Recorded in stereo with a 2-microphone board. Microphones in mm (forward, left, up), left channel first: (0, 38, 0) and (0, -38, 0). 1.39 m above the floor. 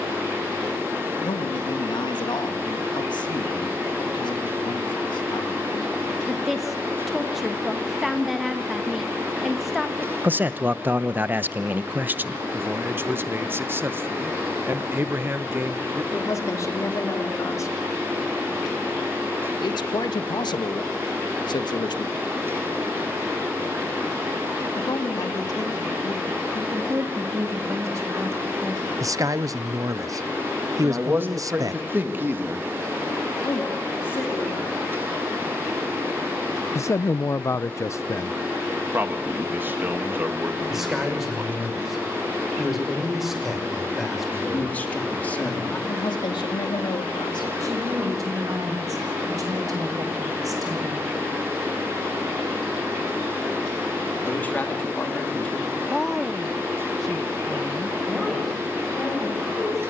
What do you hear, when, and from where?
1.2 s a man speaking: 80° left, 2.0 m
6.3 s a woman speaking: 5° right (ahead or behind), 1.4 m
10.2 s a man speaking: 25° right (ahead or behind), 0.7 m
12.5 s a man speaking: 30° right (ahead or behind), 0.9 m
16.1 s a woman speaking: 45° left (ahead or behind), 3 m
19.6 s a man speaking: 70° left (ahead or behind), 1.2 m
24.8 s a woman speaking: 60° left (ahead or behind), 2.5 m
26.7 s a woman speaking: 40° right (ahead or behind), 2 m
29.0 s a man speaking: 45° right (ahead or behind), 0.7 m
30.8 s a man speaking: 30° right (ahead or behind), 1.9 m
33.4 s a woman speaking: 25° left (ahead or behind), 3 m
36.8 s a man speaking: 40° left (ahead or behind), 0.5 m
38.9 s a man speaking: 25° right (ahead or behind), 2 m
40.7 s a man speaking: 5° right (ahead or behind), 6 m
44.3 s a man speaking: 20° left (ahead or behind), 3 m
45.9 s a woman speaking: 85° left, 3 m
47.6 s a woman speaking: 50° right (ahead or behind), 7 m
54.2 s a man speaking: 25° left (ahead or behind), 2.5 m
55.9 s a woman speaking: 5° left (ahead or behind), 0.7 m
58.1 s a woman speaking: centre (ahead or behind), 7.5 m